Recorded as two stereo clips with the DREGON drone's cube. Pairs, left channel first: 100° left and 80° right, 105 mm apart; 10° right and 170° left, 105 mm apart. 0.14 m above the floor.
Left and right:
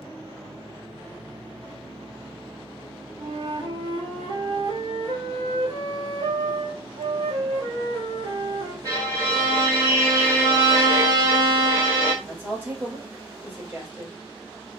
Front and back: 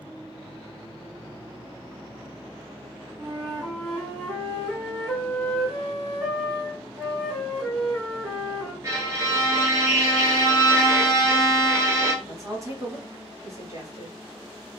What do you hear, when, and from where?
3.2 s a flute: 95° right, 1.1 m
8.8 s a violin: 130° right, 1.3 m
12.2 s a woman speaking: 140° right, 1.6 m